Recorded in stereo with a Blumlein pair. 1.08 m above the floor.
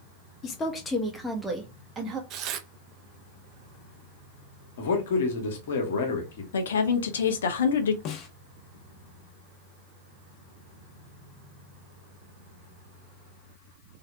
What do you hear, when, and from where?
0.4 s a woman speaking: 30° left, 1.3 m; by 2.2 s 25° right, 1.7 m
2.3 s tearing paper: 35° right, 0.6 m
4.8 s a man speaking: 55° left, 1.5 m
6.5 s a woman speaking: 65° left, 0.7 m
8.1 s a snare drum: 35° left, 1.0 m